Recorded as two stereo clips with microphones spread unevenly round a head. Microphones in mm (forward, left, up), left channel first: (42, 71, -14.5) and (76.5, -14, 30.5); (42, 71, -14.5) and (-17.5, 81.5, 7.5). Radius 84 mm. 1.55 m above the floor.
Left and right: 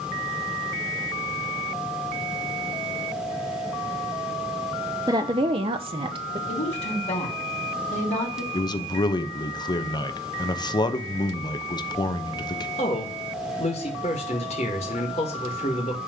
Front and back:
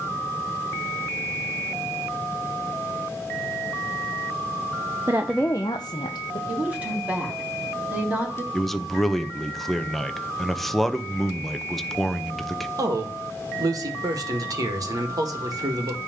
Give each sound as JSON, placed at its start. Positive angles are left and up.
{"t": 5.1, "sound": "a woman speaking", "azimuth_deg": -130, "distance_m": 0.8}
{"t": 6.5, "sound": "a woman speaking", "azimuth_deg": 110, "distance_m": 3.0}
{"t": 8.5, "sound": "a man speaking", "azimuth_deg": 75, "distance_m": 1.1}
{"t": 12.8, "sound": "a man speaking", "azimuth_deg": 160, "distance_m": 1.9}